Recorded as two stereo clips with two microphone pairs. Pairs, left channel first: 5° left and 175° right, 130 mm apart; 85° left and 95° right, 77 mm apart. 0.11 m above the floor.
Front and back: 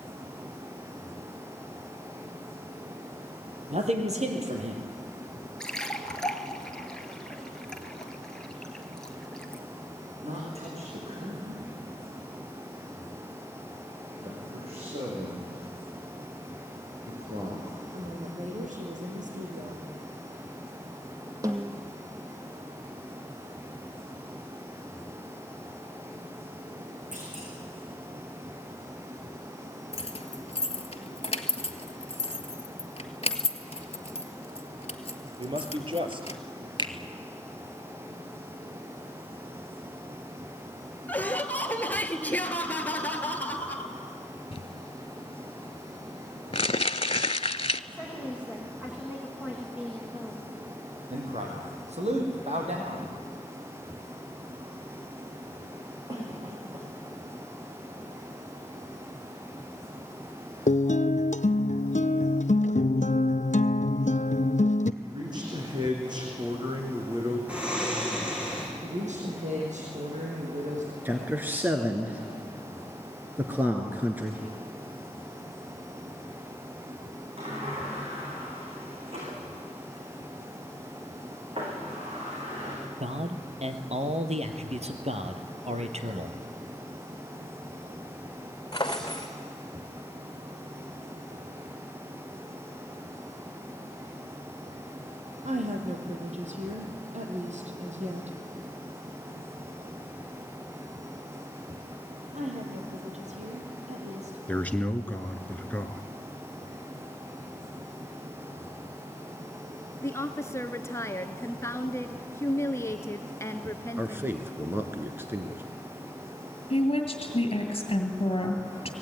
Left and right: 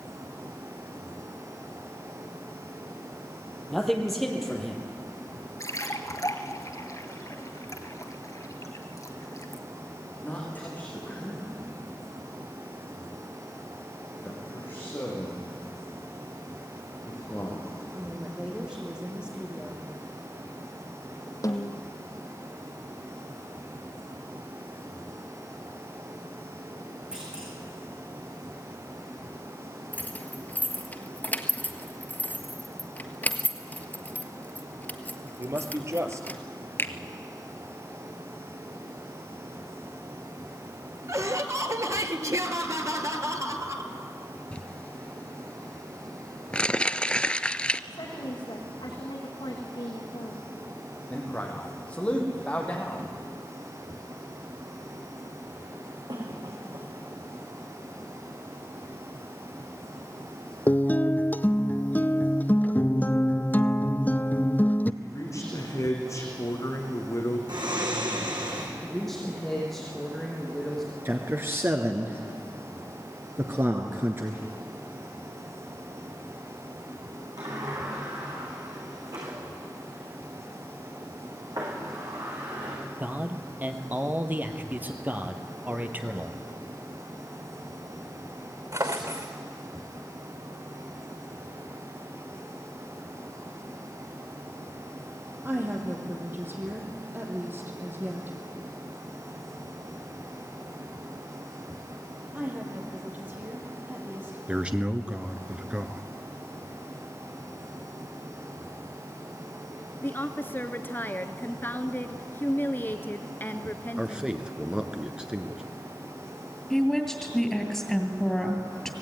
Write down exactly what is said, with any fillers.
Nothing was hidden from him. Not touch the curtain. So, wow. And then later she was in the studio. We must be just. Oh my God! Certainly, sir. I shall make a point of being at home. Then cry out. Salute, bow down. Chapter seven, The Cloud Country. God and all the attributes of God are eternal. I have no privileges here, at least as yet. There is no God but God. The officer retired, confounded, humiliated, and repentant. Our faith will not be extinguished. He went to the ex-emperor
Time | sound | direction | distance
3.7 | a man speaking | 170° left | 4 m
5.6 | a splash | 90° left | 1.8 m
10.2 | a woman speaking | 155° left | 6.5 m
14.2 | a man speaking | 150° left | 6 m
17.9 | a woman speaking | 175° right | 5.5 m
21.4 | a snare drum | 125° left | 1.8 m
27.1 | a clunk | 170° right | 7.5 m
29.9 | keys jangling | 25° left | 1.5 m
35.4 | a man speaking | 135° right | 2.5 m
36.8 | a finger snap | 40° left | 1.3 m
41.1 | laughter | 65° right | 2 m
44.5 | crumpling | 15° left | 0.5 m
47.9 | a woman speaking | 105° left | 7.5 m
51.1 | a man speaking | 160° left | 5 m
56.1 | a cough | 110° right | 9 m
60.7 | a guitar | 20° left | 0.6 m
65.0 | a man speaking | 135° left | 5.5 m
67.5 | snoring | 90° right | 4.5 m
68.8 | a man speaking | 170° left | 5.5 m
71.0 | a man speaking | 110° right | 1.7 m
77.4 | a sliding door | 130° right | 9 m
83.0 | a man speaking | 160° right | 2 m
88.7 | a drawer | 55° right | 3 m
95.5 | a woman speaking | 155° right | 4 m
102.3 | a woman speaking | 160° right | 4 m
104.5 | a man speaking | 50° right | 1.3 m
110.0 | a woman speaking | 55° left | 1.2 m
114.0 | a man speaking | 150° right | 1.6 m
116.7 | a woman speaking | straight ahead | 2.5 m